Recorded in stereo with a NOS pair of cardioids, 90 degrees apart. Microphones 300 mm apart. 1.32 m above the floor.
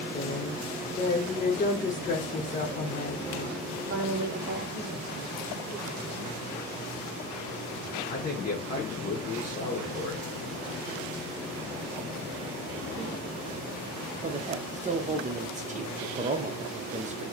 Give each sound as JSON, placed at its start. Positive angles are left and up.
{"t": 0.1, "sound": "a woman speaking", "azimuth_deg": 25, "distance_m": 0.9}
{"t": 3.9, "sound": "a woman speaking", "azimuth_deg": -35, "distance_m": 0.7}
{"t": 8.1, "sound": "a man speaking", "azimuth_deg": 30, "distance_m": 1.0}
{"t": 14.2, "sound": "a man speaking", "azimuth_deg": -25, "distance_m": 0.8}